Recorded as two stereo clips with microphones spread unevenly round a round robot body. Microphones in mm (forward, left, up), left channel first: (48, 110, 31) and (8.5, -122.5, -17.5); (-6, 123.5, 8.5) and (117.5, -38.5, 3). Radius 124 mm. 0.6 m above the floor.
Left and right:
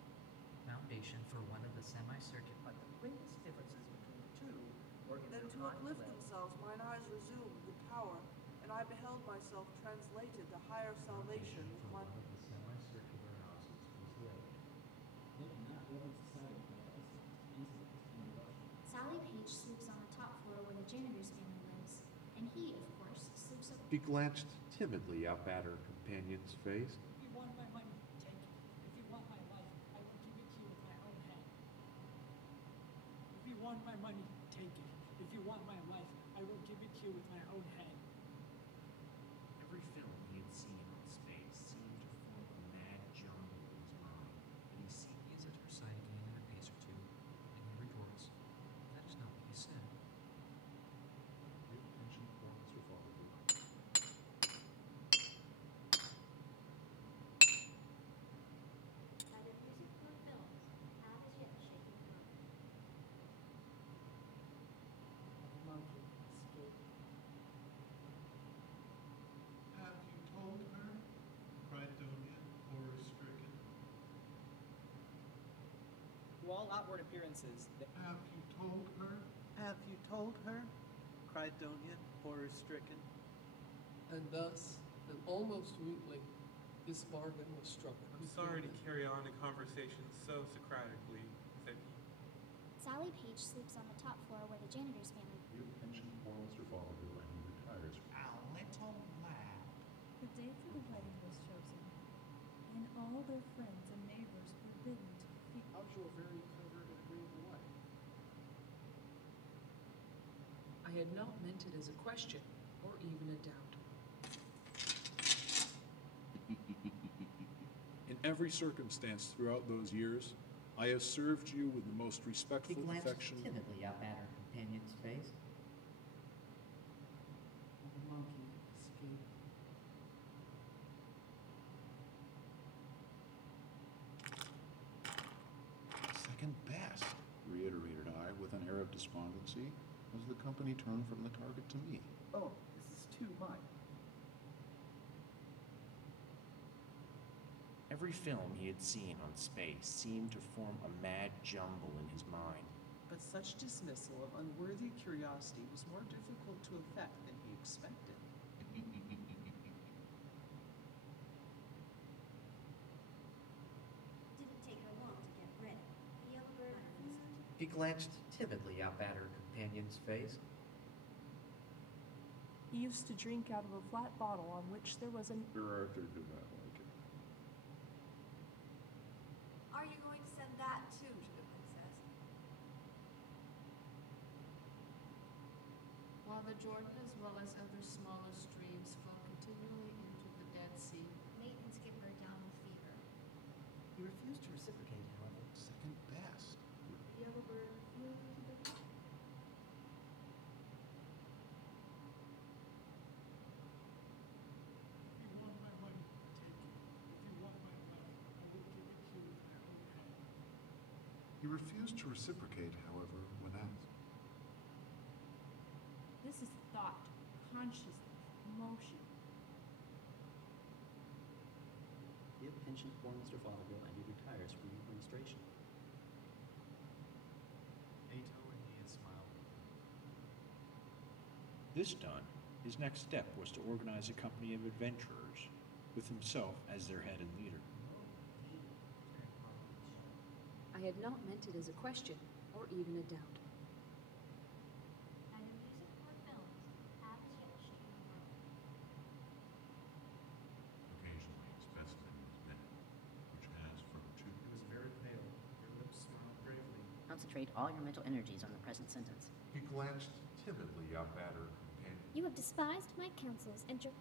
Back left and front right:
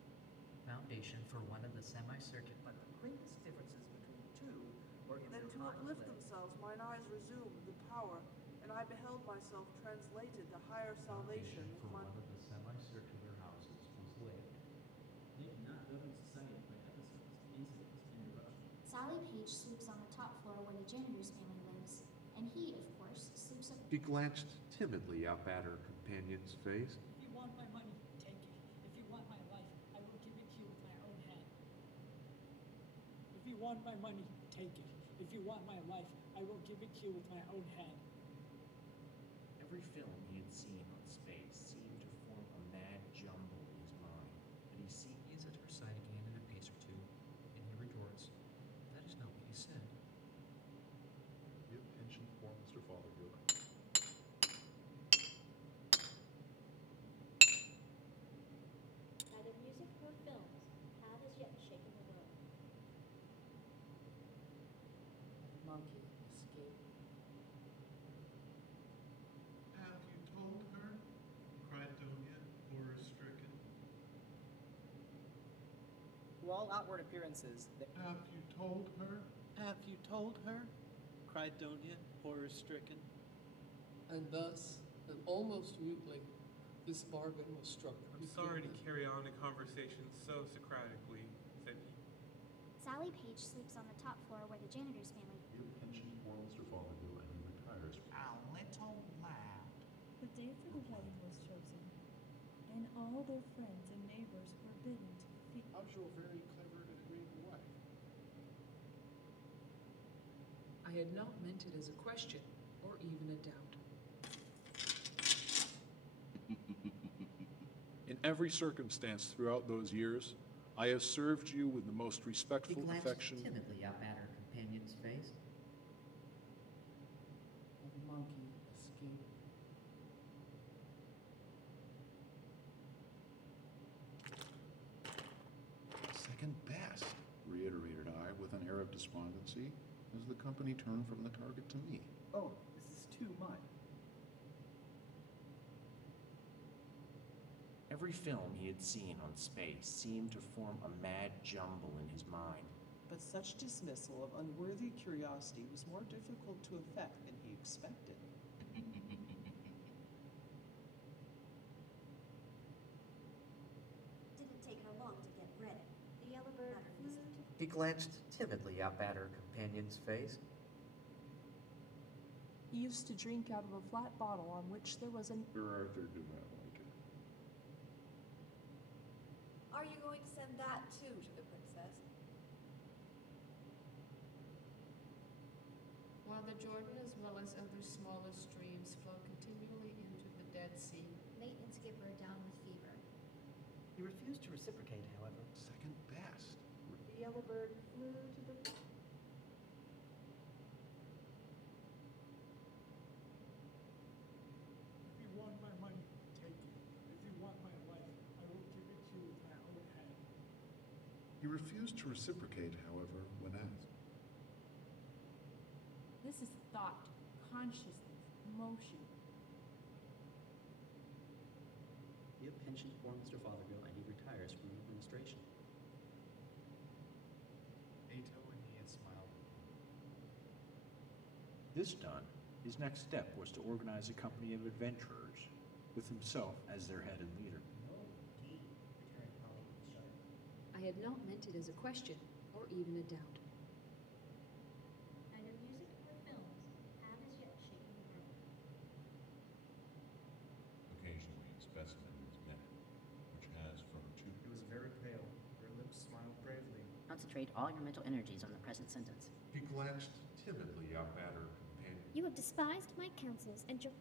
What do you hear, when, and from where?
0.7 s a man speaking: 115° left, 3 m
2.6 s a man speaking: 55° right, 2.5 m
5.3 s a woman speaking: 160° right, 1.4 m
11.1 s a man speaking: 30° left, 5.5 m
15.4 s a man speaking: 35° right, 7.5 m
18.9 s a woman speaking: 20° left, 6.5 m
23.9 s a man speaking: 65° right, 0.9 m
27.1 s a man speaking: 5° left, 5 m
33.3 s a man speaking: 75° left, 1.7 m
39.6 s a man speaking: 65° left, 7 m
45.2 s a man speaking: 105° left, 3.5 m
51.7 s a man speaking: 40° left, 3 m
53.5 s hammering: 5° left, 2.5 m
59.3 s a woman speaking: 75° left, 2.5 m
65.4 s a woman speaking: 10° left, 3.5 m
69.7 s a man speaking: 30° right, 8 m
76.4 s a man speaking: 15° left, 1.3 m
78.0 s a man speaking: 65° left, 7.5 m
79.6 s a man speaking: 5° right, 0.9 m
84.1 s a woman speaking: 10° left, 2.5 m
88.1 s a man speaking: 65° right, 2 m
92.8 s a woman speaking: 145° right, 0.8 m
95.5 s a man speaking: 50° right, 2.5 m
98.1 s a man speaking: 45° right, 4 m
100.2 s a woman speaking: 120° left, 1.1 m
105.7 s a man speaking: 10° left, 3 m
110.8 s a woman speaking: 80° right, 1.9 m
114.2 s a rattle: 130° left, 1.6 m
116.3 s laughter: 145° right, 0.6 m
118.1 s a man speaking: 30° left, 0.8 m
122.7 s a man speaking: 40° right, 5.5 m
127.8 s a woman speaking: 65° left, 4.5 m
134.2 s a crack: 125° right, 1.5 m
136.1 s a man speaking: 80° right, 1.0 m
142.3 s a man speaking: 160° left, 1.2 m
147.9 s a man speaking: 95° right, 1.0 m
153.1 s a woman speaking: 100° left, 1.3 m
158.6 s laughter: 40° right, 3.5 m
164.4 s a woman speaking: 25° left, 7 m
166.2 s a woman speaking: 35° left, 4 m
167.6 s a man speaking: 20° left, 2 m
172.7 s a woman speaking: straight behind, 0.7 m
175.5 s a man speaking: 75° right, 1.1 m
179.7 s a woman speaking: 65° left, 3 m
186.2 s a woman speaking: 80° left, 4.5 m
191.3 s a woman speaking: 60° left, 7.5 m
194.0 s a man speaking: 45° left, 3 m
195.6 s a man speaking: 145° right, 0.8 m
197.1 s a woman speaking: 40° left, 2.5 m
198.7 s a snare drum: 85° left, 7 m
205.1 s a man speaking: 55° left, 8 m
211.4 s a man speaking: 105° left, 1.9 m
216.2 s a woman speaking: 120° left, 1.0 m
222.4 s a man speaking: 55° right, 1.9 m
228.1 s a man speaking: 90° left, 4.5 m
231.7 s a man speaking: 115° right, 1.0 m
237.7 s a man speaking: 100° left, 4 m
240.7 s a woman speaking: 175° right, 1.3 m
245.3 s a woman speaking: 90° left, 6 m
250.9 s a man speaking: 65° left, 8.5 m
254.4 s a man speaking: 55° left, 8.5 m
257.1 s a man speaking: 150° right, 1.0 m
259.5 s a man speaking: 10° right, 3 m
262.1 s a woman speaking: 145° left, 0.7 m